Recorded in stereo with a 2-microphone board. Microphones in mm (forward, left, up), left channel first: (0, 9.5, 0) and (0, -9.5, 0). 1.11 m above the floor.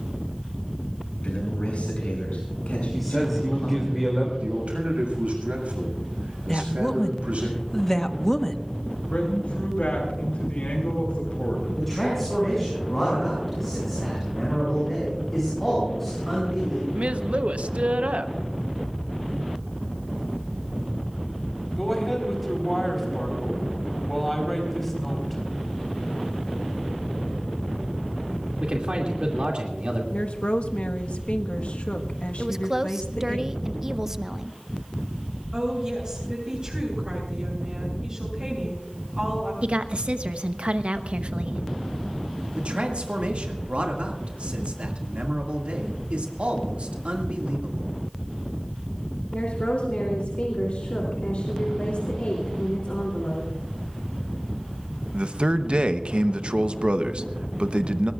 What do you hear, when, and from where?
1.2 s a man speaking: 85° left, 8 m
2.9 s a man speaking: 5° right (ahead or behind), 2.5 m
4.4 s a man speaking: 90° right, 7 m
6.5 s a woman speaking: 15° left (ahead or behind), 1.1 m
9.1 s a man speaking: 85° left, 7.5 m
11.8 s a man speaking: 15° left (ahead or behind), 6.5 m
16.9 s a woman speaking: 85° right, 0.9 m
21.8 s a man speaking: 10° left (ahead or behind), 4 m
28.6 s a man speaking: 50° right (ahead or behind), 2.5 m
30.1 s a woman speaking: 80° left, 1.4 m
32.4 s a woman speaking: 20° right (ahead or behind), 0.7 m
35.5 s a woman speaking: 40° right (ahead or behind), 7 m
39.6 s a woman speaking: 65° right (ahead or behind), 1.1 m
42.5 s a man speaking: 75° right (ahead or behind), 2 m
49.3 s a woman speaking: 80° left, 3 m
55.1 s a man speaking: 55° right (ahead or behind), 0.9 m